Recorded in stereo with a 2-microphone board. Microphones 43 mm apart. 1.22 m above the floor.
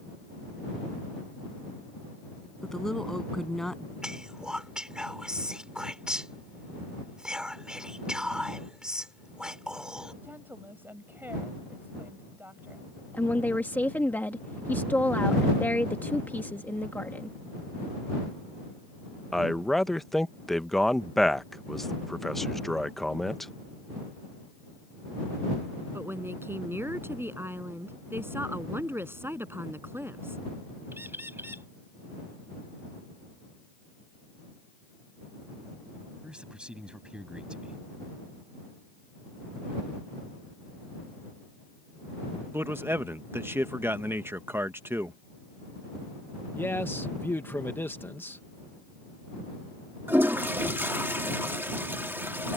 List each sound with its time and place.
2.6 s a woman speaking: 10° left (ahead or behind)
4.0 s whispering: 20° right (ahead or behind)
10.2 s a woman speaking: 55° right (ahead or behind)
13.1 s a woman speaking: 50° left (ahead or behind)
19.3 s a man speaking: 5° left (ahead or behind)
25.9 s a woman speaking: 70° right (ahead or behind)
30.9 s a bird: 65° right (ahead or behind)
36.2 s a man speaking: 25° right (ahead or behind)
42.5 s a man speaking: 70° right (ahead or behind)
46.5 s a man speaking: 60° left (ahead or behind)
50.1 s a toilet flushing: 60° right (ahead or behind)